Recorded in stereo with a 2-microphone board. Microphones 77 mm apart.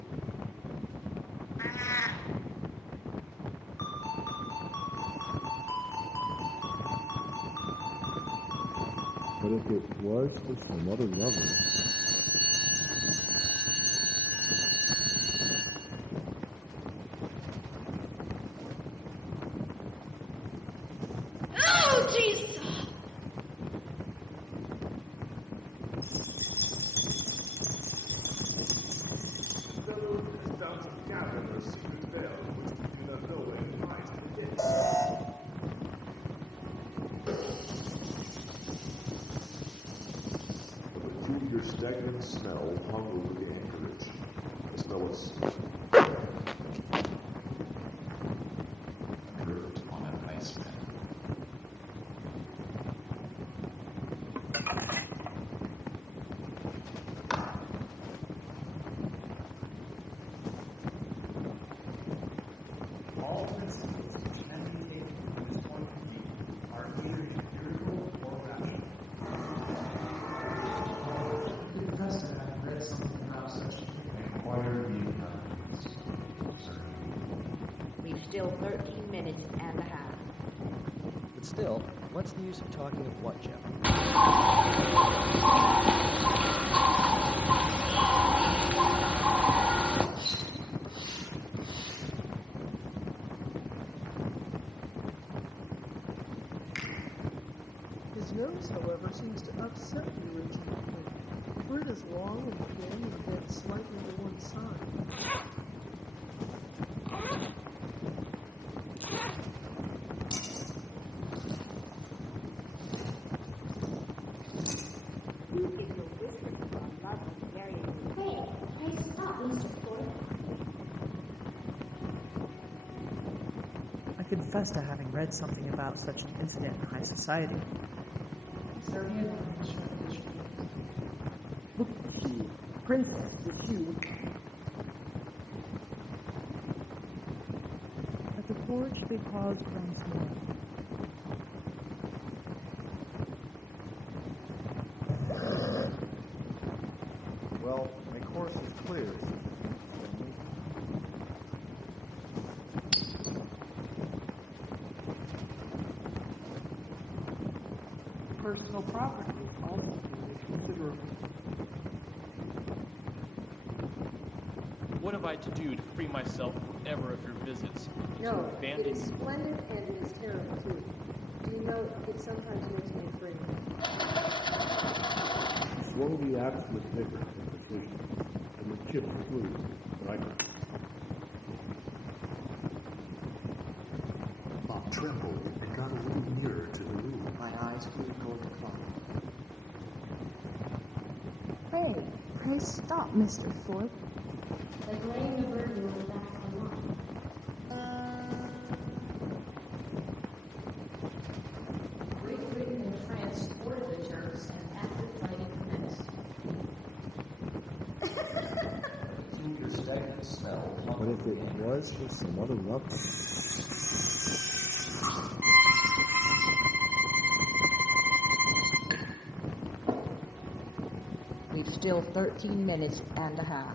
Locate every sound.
1.6 s a cat meowing: 35° left (ahead or behind), 1.3 m
3.8 s a ringtone: 40° left (ahead or behind), 7 m
9.4 s a man speaking: 30° right (ahead or behind), 0.7 m
11.1 s a bell: 15° left (ahead or behind), 5 m
21.5 s a shout: 10° right (ahead or behind), 3 m
26.0 s keys jangling: 35° right (ahead or behind), 5 m
29.7 s a man speaking: 55° right (ahead or behind), 4.5 m
34.6 s an alarm: 45° left (ahead or behind), 2.5 m
37.3 s a running tap: 15° right (ahead or behind), 7 m
41.0 s a man speaking: 60° left (ahead or behind), 2.5 m
45.4 s a zipper: centre (ahead or behind), 0.7 m
49.2 s a man speaking: 10° left (ahead or behind), 6.5 m
54.4 s crumpling: 30° right (ahead or behind), 0.8 m
57.3 s a clap: 10° left (ahead or behind), 2.5 m
63.2 s a man speaking: 35° left (ahead or behind), 7 m
69.2 s a bell: 35° left (ahead or behind), 10 m
71.6 s a woman speaking: 65° left (ahead or behind), 9 m
74.1 s a man speaking: 20° left (ahead or behind), 5.5 m
78.0 s a woman speaking: 15° left (ahead or behind), 2.5 m
81.3 s a man speaking: 10° right (ahead or behind), 0.6 m
83.8 s a bird: 15° right (ahead or behind), 1.6 m
90.2 s a splash: 85° left, 7.5 m
96.8 s a finger snap: 5° left (ahead or behind), 8 m
98.2 s a woman speaking: 60° left (ahead or behind), 1.3 m
105.1 s a zipper: 15° left (ahead or behind), 0.8 m
110.3 s scissors: 80° left, 9.5 m
115.5 s a woman speaking: 30° left (ahead or behind), 2.5 m
118.2 s a woman speaking: 80° left, 4 m
124.2 s a woman speaking: 35° right (ahead or behind), 0.9 m
128.8 s a woman speaking: 10° right (ahead or behind), 7 m
131.8 s a man speaking: 30° right (ahead or behind), 1.1 m
134.0 s a finger snap: 35° left (ahead or behind), 2.5 m
138.4 s a woman speaking: 30° right (ahead or behind), 0.6 m
145.1 s breathing: 45° left (ahead or behind), 1.4 m
147.6 s a man speaking: 40° left (ahead or behind), 1.3 m
152.9 s breaking glass: 15° right (ahead or behind), 0.8 m
158.3 s a woman speaking: 20° right (ahead or behind), 2 m
165.0 s a man speaking: centre (ahead or behind), 1.4 m
168.2 s a woman speaking: 50° right (ahead or behind), 2.5 m
173.8 s a rattle: 85° left, 1.5 m
175.8 s a man speaking: 30° left (ahead or behind), 1.3 m
180.4 s a dropped coin: 20° right (ahead or behind), 0.6 m
184.7 s a man speaking: 50° left (ahead or behind), 2.5 m
187.4 s a man speaking: 65° right (ahead or behind), 2.5 m
191.7 s a woman speaking: 50° right (ahead or behind), 0.7 m
194.9 s a woman speaking: 10° right (ahead or behind), 4.5 m
197.7 s a guitar: 55° right (ahead or behind), 3 m
202.2 s a woman speaking: 5° right (ahead or behind), 6.5 m
207.7 s a giggle: 45° left (ahead or behind), 2.5 m
209.1 s a man speaking: 60° left (ahead or behind), 4.5 m
211.0 s a man speaking: 40° left (ahead or behind), 0.8 m
212.9 s a camera shutter: 35° left (ahead or behind), 6 m
215.4 s a violin: 25° right (ahead or behind), 1.1 m
218.9 s tapping: 75° right (ahead or behind), 2.5 m
221.5 s a woman speaking: 65° left (ahead or behind), 1.1 m